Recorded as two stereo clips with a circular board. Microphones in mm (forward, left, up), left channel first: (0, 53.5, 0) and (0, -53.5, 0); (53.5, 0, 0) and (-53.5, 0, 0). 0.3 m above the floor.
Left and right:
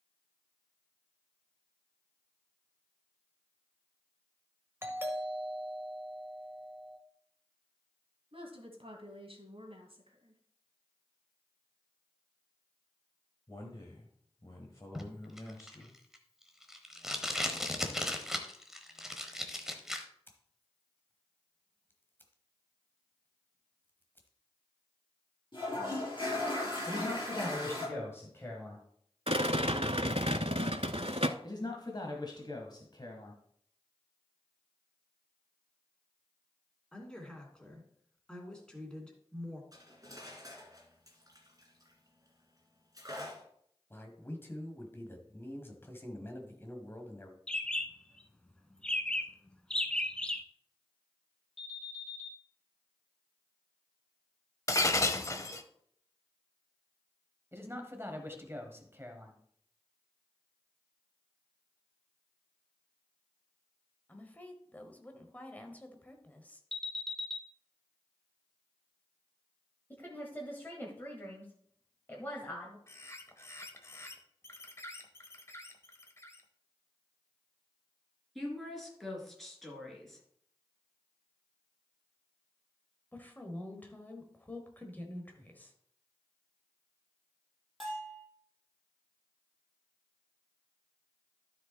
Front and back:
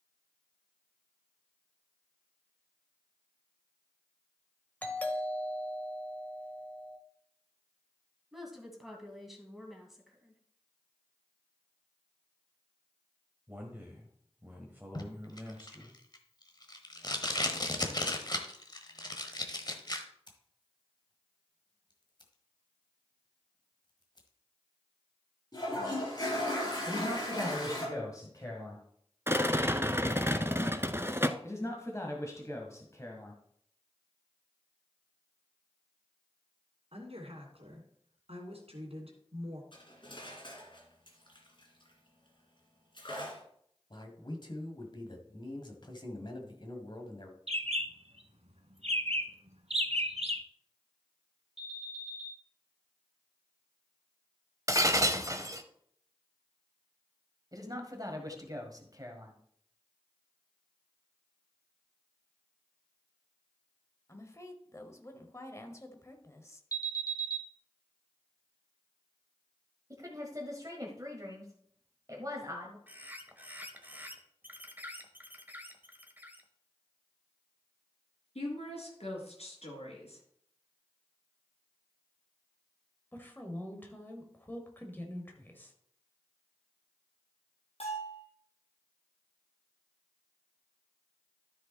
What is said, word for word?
Most of its population were massacred. One day, when following her master, Go, said Caroline. It is not for that I wish to go, said Caroline. Under Hackler, I was treated more. Why, we too would be the means of placing the men of the inner world in their... It is not for that I wish to go, said Caroline. I'm afraid those wouldn't quite answer the purpose. He couldn't have stood the strain of three dreams. It was odd. Humorous ghost stories. But for a long time, Quilp could get no trace.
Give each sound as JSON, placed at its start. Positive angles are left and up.
{"t": 4.8, "sound": "a doorbell", "azimuth_deg": -55, "distance_m": 1.4}
{"t": 8.3, "sound": "a woman speaking", "azimuth_deg": -90, "distance_m": 2.0}
{"t": 13.5, "sound": "a man speaking", "azimuth_deg": 115, "distance_m": 1.4}
{"t": 14.9, "sound": "tape being pulled", "azimuth_deg": -5, "distance_m": 1.0}
{"t": 20.3, "sound": "scissors", "azimuth_deg": 25, "distance_m": 1.4}
{"t": 25.5, "sound": "a toilet flushing", "azimuth_deg": 50, "distance_m": 6.0}
{"t": 26.9, "sound": "a man speaking", "azimuth_deg": 35, "distance_m": 1.8}
{"t": 29.3, "sound": "a rattle", "azimuth_deg": -115, "distance_m": 0.6}
{"t": 31.4, "sound": "a man speaking", "azimuth_deg": 55, "distance_m": 1.4}
{"t": 36.9, "sound": "a woman speaking", "azimuth_deg": 170, "distance_m": 2.5}
{"t": 39.7, "sound": "cutlery clinking", "azimuth_deg": -35, "distance_m": 2.0}
{"t": 43.9, "sound": "a man speaking", "azimuth_deg": 25, "distance_m": 1.6}
{"t": 47.5, "sound": "a bird", "azimuth_deg": 170, "distance_m": 0.9}
{"t": 51.6, "sound": "an alarm", "azimuth_deg": 0, "distance_m": 4.0}
{"t": 54.7, "sound": "breaking glass", "azimuth_deg": 135, "distance_m": 0.7}
{"t": 57.5, "sound": "a man speaking", "azimuth_deg": -150, "distance_m": 1.5}
{"t": 64.1, "sound": "a woman speaking", "azimuth_deg": 30, "distance_m": 1.2}
{"t": 66.7, "sound": "an alarm", "azimuth_deg": 5, "distance_m": 0.6}
{"t": 69.9, "sound": "a woman speaking", "azimuth_deg": 150, "distance_m": 1.7}
{"t": 72.9, "sound": "a bird", "azimuth_deg": 125, "distance_m": 1.0}
{"t": 78.3, "sound": "a woman speaking", "azimuth_deg": 0, "distance_m": 3.5}
{"t": 83.1, "sound": "a woman speaking", "azimuth_deg": 40, "distance_m": 1.5}
{"t": 87.8, "sound": "a bell", "azimuth_deg": -5, "distance_m": 3.5}